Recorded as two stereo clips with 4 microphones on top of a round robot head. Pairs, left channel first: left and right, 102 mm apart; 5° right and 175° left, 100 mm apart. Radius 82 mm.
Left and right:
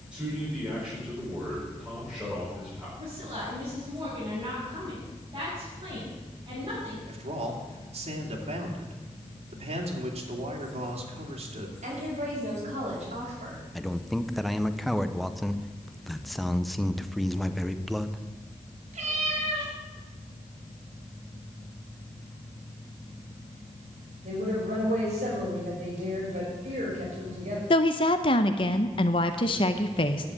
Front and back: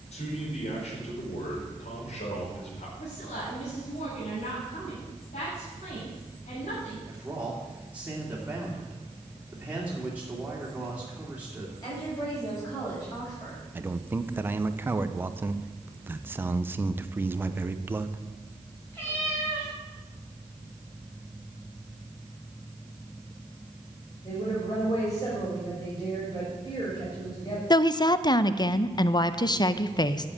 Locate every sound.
0.1 s a man speaking: 5° right, 5 m
3.0 s a woman speaking: 25° right, 6.5 m
7.1 s a man speaking: 105° right, 2.5 m
11.8 s a woman speaking: 70° right, 6.5 m
13.8 s a man speaking: straight behind, 0.7 m
18.9 s a cat meowing: 80° right, 4 m
24.2 s a woman speaking: 70° right, 5.5 m
27.7 s a woman speaking: 45° left, 0.5 m